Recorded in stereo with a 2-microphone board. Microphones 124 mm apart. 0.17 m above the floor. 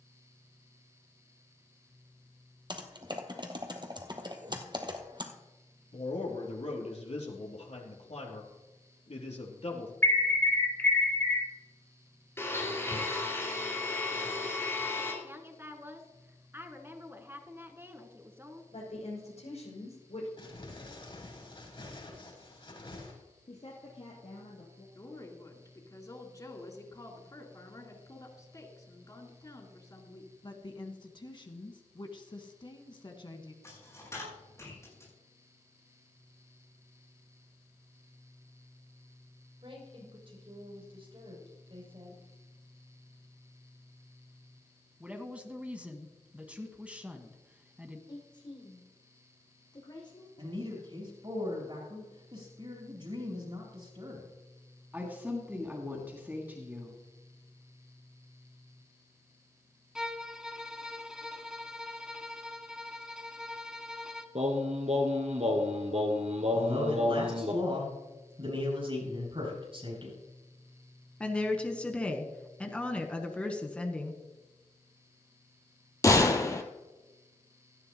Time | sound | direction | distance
2.7 | typing on a keyboard | 35° right (ahead or behind) | 1.4 m
5.9 | a man speaking | 60° left (ahead or behind) | 3.5 m
10.0 | an alarm | 15° left (ahead or behind) | 4 m
12.4 | a blender | 20° left (ahead or behind) | 3.5 m
15.2 | a woman speaking | 20° right (ahead or behind) | 1.5 m
18.7 | a woman speaking | 60° left (ahead or behind) | 7 m
20.4 | crumpling | 45° left (ahead or behind) | 5.5 m
23.5 | a woman speaking | 60° left (ahead or behind) | 3 m
24.9 | a woman speaking | 30° left (ahead or behind) | 2.5 m
30.4 | a woman speaking | 40° left (ahead or behind) | 1.5 m
33.6 | a dropped coin | 25° left (ahead or behind) | 7 m
39.6 | a woman speaking | 45° right (ahead or behind) | 6.5 m
45.0 | a woman speaking | 10° right (ahead or behind) | 1.4 m
48.1 | a woman speaking | 35° left (ahead or behind) | 6.5 m
50.4 | a man speaking | 40° right (ahead or behind) | 3.5 m
54.9 | a woman speaking | 15° right (ahead or behind) | 1.8 m
60.0 | a violin | 5° right (ahead or behind) | 0.9 m
64.3 | singing | 60° right (ahead or behind) | 1.5 m
66.5 | a man speaking | 45° right (ahead or behind) | 6.5 m
71.2 | a woman speaking | 10° left (ahead or behind) | 1.5 m
76.0 | a gunshot | 25° left (ahead or behind) | 1.4 m